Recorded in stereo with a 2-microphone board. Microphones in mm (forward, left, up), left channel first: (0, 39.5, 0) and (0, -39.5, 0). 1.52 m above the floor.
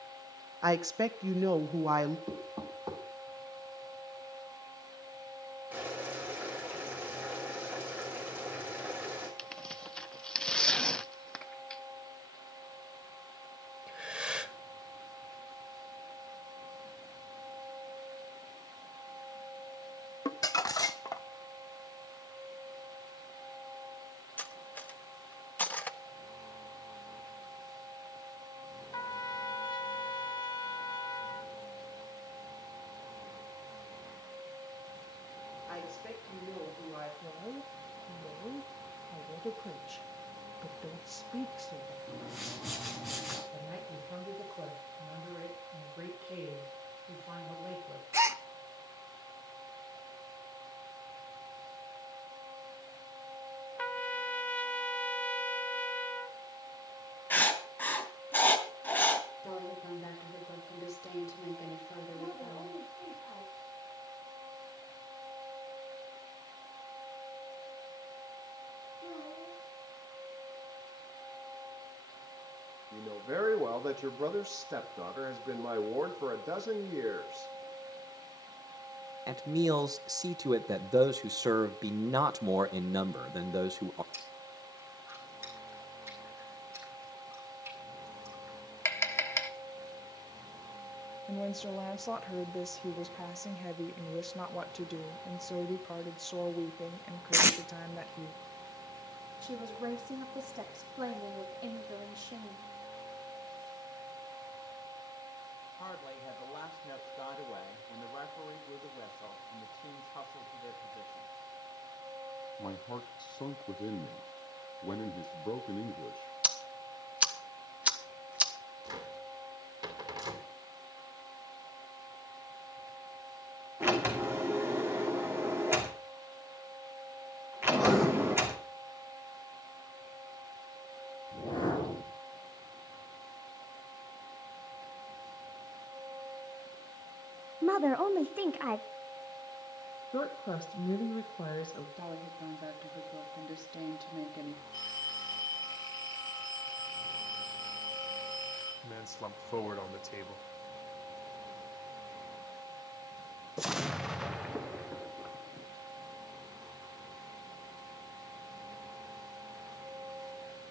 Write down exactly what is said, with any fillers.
I expect you know who I I expect you know who I No, no, I won't approach. But don't speak so loud. At night we plundered the cliff, and under it, in a great cave, we find a lakelet. Dolly had gone back to her book and disdained to make any further reply. You know very well that your brother's stepdaughter has been my ward for a dozen years. At meals, see to it that those who serve be not more in number than those who are. And when Sir Launcelot heard this, he was passing heavy, and wist not what to do, and so departed sore weeping, and cursed the time that he. She was racing up the steps, flaming with anger and shame. Hardly had the last notes died away when the referee blew the whistle and the teams hustled to their positions. My heart sunk within me when in his broken English Mother, only think I've... Short quest merely requires a... Dolly had gone back to her book and disdained to make any... The man slumped forward on the table.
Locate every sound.
0.6 s a woman speaking: 50° right (ahead or behind), 1.0 m
2.3 s knocking: 70° right (ahead or behind), 2.0 m
5.7 s boiling: 20° right (ahead or behind), 7.5 m
9.4 s tearing paper: 10° left (ahead or behind), 0.5 m
13.9 s breathing: 15° right (ahead or behind), 1.2 m
20.2 s crumpling: 50° left (ahead or behind), 0.7 m
24.4 s cutlery clinking: 20° left (ahead or behind), 0.9 m
28.9 s a trumpet: 65° left (ahead or behind), 3 m
35.7 s a woman speaking: 10° left (ahead or behind), 5.5 m
37.2 s a woman speaking: centre (ahead or behind), 2.5 m
42.1 s a whoosh: centre (ahead or behind), 8 m
43.5 s a man speaking: 25° right (ahead or behind), 6 m
48.1 s a gasp: 35° right (ahead or behind), 0.8 m
53.8 s a trumpet: 20° left (ahead or behind), 0.8 m
57.3 s writing: 25° left (ahead or behind), 2.5 m
59.4 s a woman speaking: 45° left (ahead or behind), 6 m
62.1 s a woman speaking: 50° left (ahead or behind), 8 m
69.0 s a child speaking: 80° left, 7.5 m
72.9 s a man speaking: 50° right (ahead or behind), 2.5 m
79.3 s a man speaking: 50° right (ahead or behind), 0.8 m
84.1 s chewing: 30° right (ahead or behind), 6 m
88.8 s tapping: 30° left (ahead or behind), 1.2 m
91.3 s a woman speaking: 5° left (ahead or behind), 1.1 m
97.3 s tape being pulled: 35° right (ahead or behind), 1.3 m
99.4 s a woman speaking: 65° right (ahead or behind), 3 m
105.8 s a woman speaking: 65° left (ahead or behind), 2.5 m
112.6 s a man speaking: 70° left (ahead or behind), 1.0 m
116.4 s ticking: 20° right (ahead or behind), 1.3 m
118.8 s a cupboard door: 65° right (ahead or behind), 2.5 m
123.8 s a sliding door: 30° right (ahead or behind), 2.5 m
127.7 s writing: centre (ahead or behind), 4.5 m
131.3 s a whoosh: 65° left (ahead or behind), 4.5 m
137.6 s a woman speaking: 25° right (ahead or behind), 0.9 m
140.1 s a woman speaking: 85° left, 2 m
142.0 s a woman speaking: 80° right, 3 m
144.7 s a phone ringing: 60° left (ahead or behind), 4 m
148.8 s a man speaking: 40° left (ahead or behind), 1.0 m
153.6 s an explosion: 5° right (ahead or behind), 0.7 m